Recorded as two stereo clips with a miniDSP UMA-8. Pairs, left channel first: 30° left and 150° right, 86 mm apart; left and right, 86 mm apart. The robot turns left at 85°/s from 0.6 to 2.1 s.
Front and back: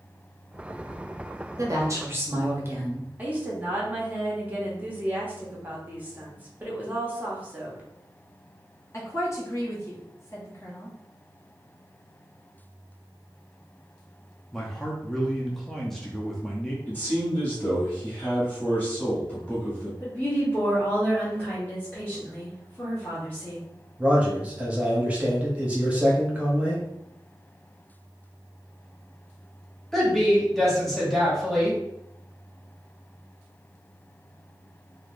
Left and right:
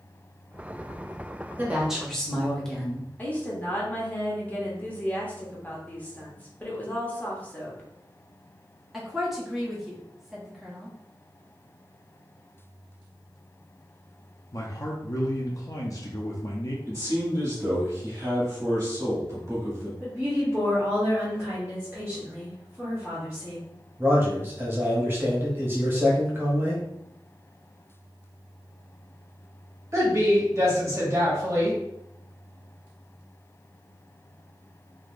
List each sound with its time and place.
1.6 s a woman speaking: 145° right, 0.9 m; by 3.0 s 170° left, 0.9 m
3.2 s a woman speaking: 150° left, 0.9 m
8.9 s a woman speaking: 5° right, 0.8 m
14.5 s a man speaking: 115° left, 0.6 m
16.9 s a man speaking: 40° right, 1.6 m
20.0 s a woman speaking: 30° right, 1.2 m
24.0 s a man speaking: 100° right, 1.0 m
29.9 s a woman speaking: 55° right, 1.3 m